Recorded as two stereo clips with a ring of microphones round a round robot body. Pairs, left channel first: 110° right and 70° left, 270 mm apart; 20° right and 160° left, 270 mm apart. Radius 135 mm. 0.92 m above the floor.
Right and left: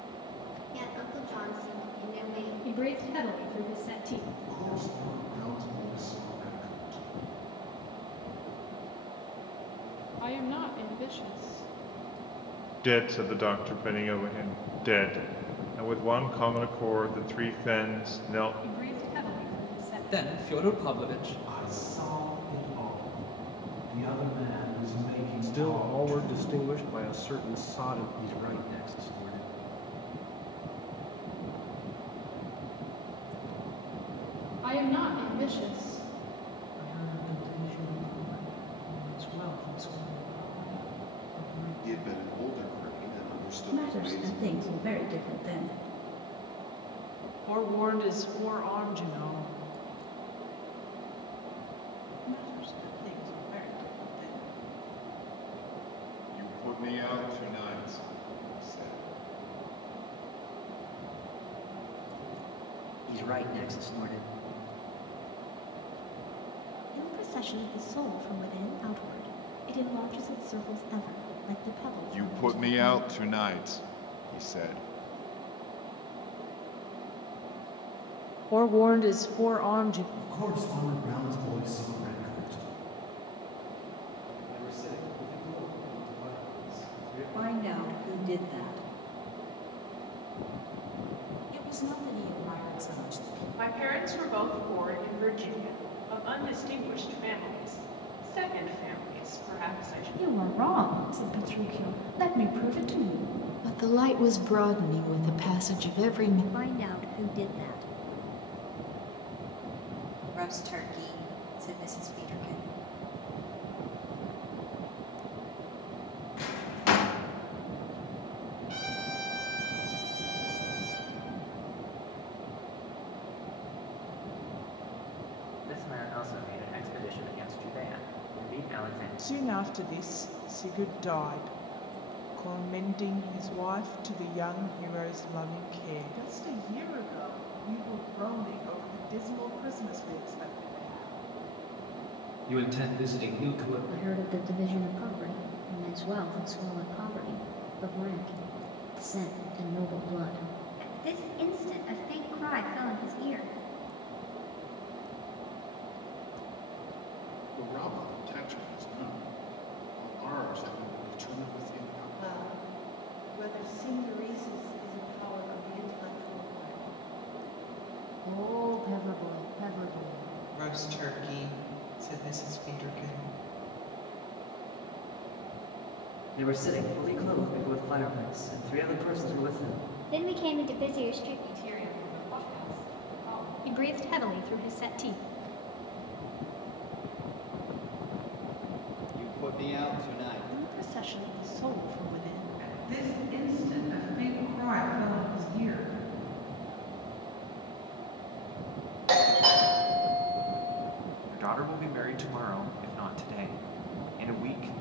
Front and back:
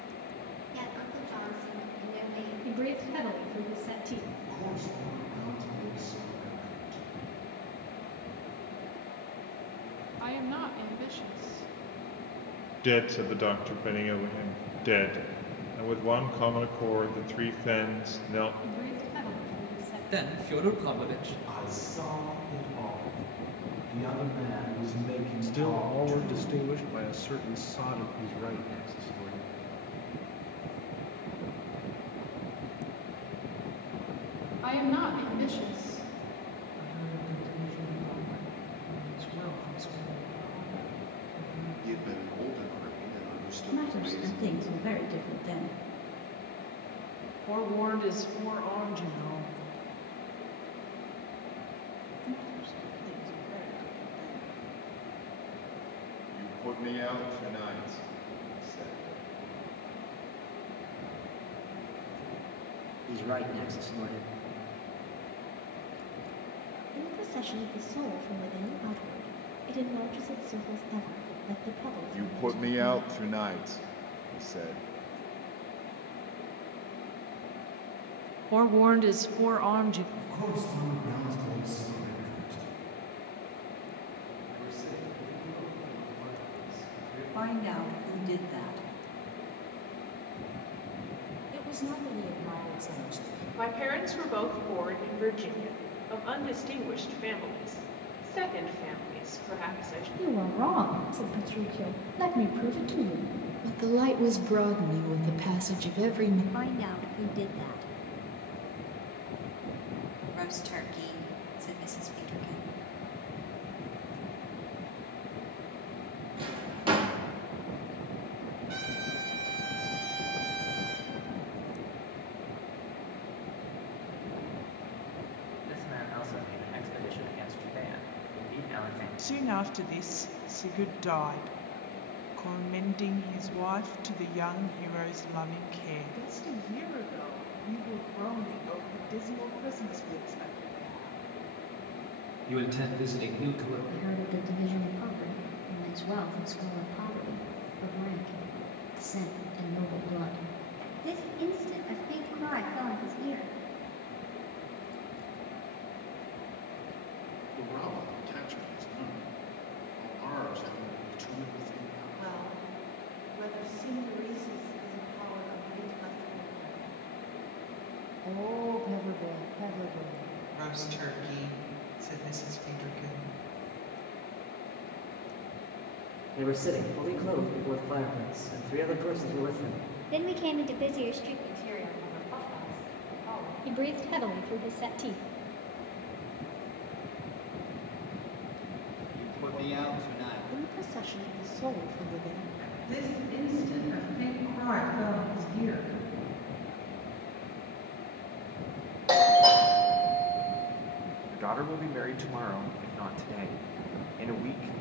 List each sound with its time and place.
0.7 s a woman speaking: 130° left, 4 m
2.6 s a woman speaking: 170° right, 1.8 m
4.3 s a man speaking: 110° left, 7 m
10.2 s a woman speaking: straight behind, 0.9 m
12.8 s a man speaking: 30° right, 0.6 m
18.6 s a woman speaking: 95° right, 5 m
20.1 s a man speaking: straight behind, 1.1 m
21.5 s a man speaking: 70° left, 7.5 m
25.4 s a man speaking: 40° right, 0.6 m
28.2 s a man speaking: 110° right, 2.5 m
34.6 s a woman speaking: 10° left, 2.5 m
36.8 s a woman speaking: 160° right, 4.5 m
41.8 s a man speaking: 165° right, 2 m
43.7 s a woman speaking: 20° left, 1.4 m
47.5 s a woman speaking: 85° right, 1.4 m
52.3 s a woman speaking: 125° right, 2 m
56.3 s a man speaking: 100° right, 3.5 m
63.1 s a man speaking: 135° right, 1.8 m
67.0 s a woman speaking: 140° right, 1.5 m
72.1 s a man speaking: 125° right, 0.5 m
78.5 s a woman speaking: 170° left, 0.6 m
80.2 s a man speaking: 165° left, 5 m
84.5 s a man speaking: 135° left, 7 m
87.3 s a woman speaking: 5° left, 2 m
91.5 s a woman speaking: 115° right, 3 m
93.6 s a woman speaking: 65° left, 2.5 m
100.2 s a woman speaking: 85° left, 1.5 m
103.6 s a woman speaking: 145° right, 0.9 m
106.5 s a woman speaking: 60° right, 0.5 m
110.3 s a woman speaking: 10° right, 1.7 m
116.4 s a drawer: 130° right, 0.8 m
118.7 s a trumpet: 130° left, 3 m
125.7 s a man speaking: 35° right, 1.8 m
129.2 s a woman speaking: 35° right, 0.6 m
136.2 s a woman speaking: 30° left, 1.6 m
142.5 s a man speaking: 110° left, 3 m
143.9 s a woman speaking: 10° right, 1.4 m
150.8 s a woman speaking: 125° right, 3 m
157.6 s a man speaking: 65° right, 2.5 m
162.2 s a woman speaking: 170° right, 3.5 m
168.2 s a woman speaking: 100° left, 1.0 m
170.6 s a woman speaking: 175° right, 3.5 m
176.4 s a man speaking: 125° right, 3.5 m
180.1 s a woman speaking: 120° left, 0.7 m
181.4 s a woman speaking: 60° left, 4 m
183.7 s a woman speaking: 135° right, 1.1 m
189.1 s a man speaking: 50° right, 2.5 m
190.5 s a woman speaking: 80° left, 1.2 m
192.6 s a woman speaking: 55° left, 6.5 m
199.1 s a doorbell: 85° left, 4 m
201.3 s a man speaking: 75° left, 1.1 m